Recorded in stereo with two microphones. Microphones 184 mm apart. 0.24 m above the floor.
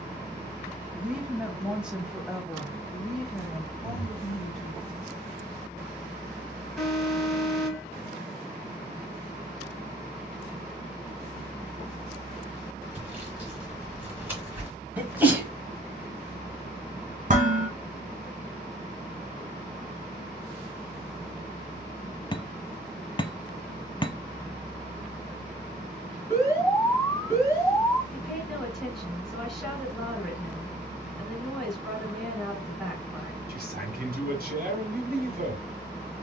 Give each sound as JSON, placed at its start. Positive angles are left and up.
{"t": 0.9, "sound": "a woman speaking", "side_deg": -5, "distance_m": 1.5}
{"t": 3.8, "sound": "breathing", "side_deg": -10, "distance_m": 2.5}
{"t": 6.8, "sound": "an alarm", "side_deg": 0, "distance_m": 2.5}
{"t": 12.9, "sound": "sawing", "side_deg": -10, "distance_m": 3.0}
{"t": 15.0, "sound": "a sneeze", "side_deg": -10, "distance_m": 1.0}
{"t": 17.3, "sound": "dishes clattering", "side_deg": -45, "distance_m": 1.5}
{"t": 22.3, "sound": "hammering", "side_deg": 25, "distance_m": 0.6}
{"t": 26.3, "sound": "an alarm", "side_deg": 15, "distance_m": 3.0}
{"t": 28.1, "sound": "a woman speaking", "side_deg": 0, "distance_m": 2.5}
{"t": 33.5, "sound": "a man speaking", "side_deg": -55, "distance_m": 2.0}